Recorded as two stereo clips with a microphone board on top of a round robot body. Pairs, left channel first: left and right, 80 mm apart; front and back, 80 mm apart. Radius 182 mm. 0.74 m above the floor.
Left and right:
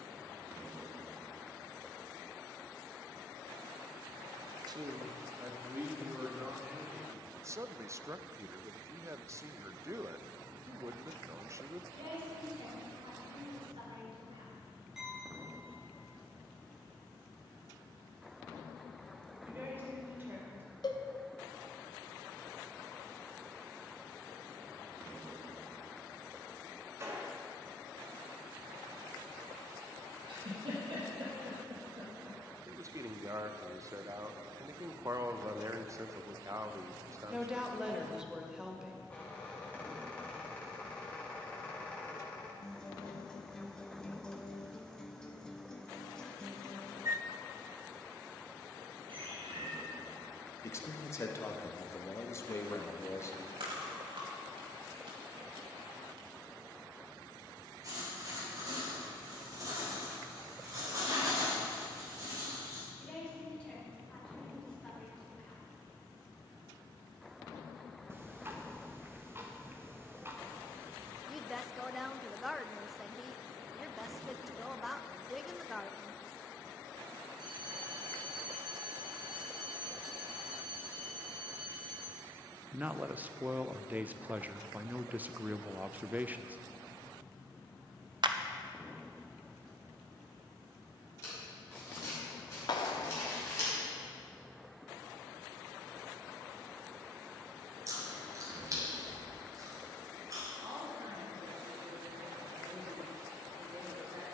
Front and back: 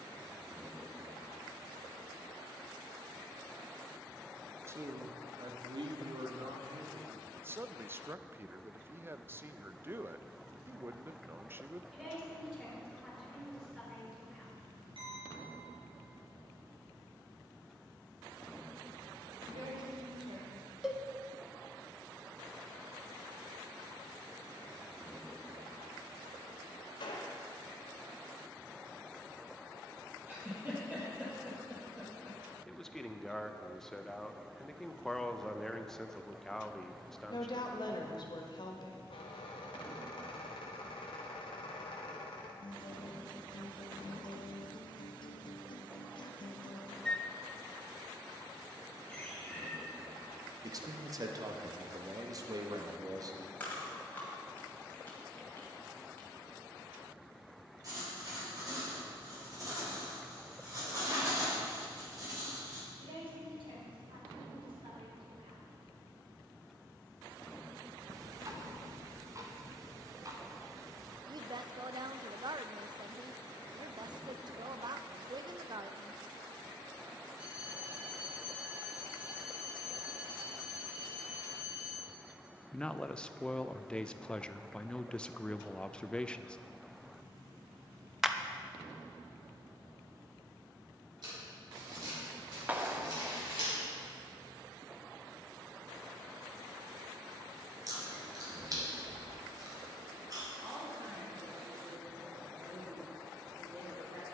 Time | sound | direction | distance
4.7 | a man speaking | 120° right | 0.9 m
7.3 | a man speaking | 125° right | 0.6 m
11.9 | a woman speaking | 95° right | 4.5 m
15.0 | a clink | 175° right | 3 m
19.4 | a woman speaking | 155° right | 3 m
20.8 | a cowbell | 100° left | 1.2 m
27.0 | a gunshot | 30° right | 1.3 m
30.3 | a giggle | 105° right | 4 m
32.7 | a man speaking | 80° right | 0.8 m
37.3 | a woman speaking | 10° right | 1.8 m
39.1 | a squeak | 15° left | 0.8 m
42.6 | a guitar | 10° left | 1.3 m
47.0 | a flute | 75° right | 0.9 m
49.1 | a bird | 80° right | 3 m
50.6 | a man speaking | 140° left | 1.3 m
53.6 | chewing | 70° right | 1.4 m
57.8 | writing | 135° right | 4.5 m
63.0 | a woman speaking | 170° left | 4 m
68.1 | ticking | 145° right | 1.5 m
71.3 | a woman speaking | straight behind | 0.6 m
77.4 | a bell | 105° right | 2.5 m
82.7 | a man speaking | 60° right | 0.7 m
88.2 | a clap | 95° right | 0.8 m
91.2 | crumpling | 145° left | 5 m
92.7 | a clap | 110° left | 1.0 m
97.9 | chewing | 135° right | 3 m
100.6 | a woman speaking | 130° right | 2 m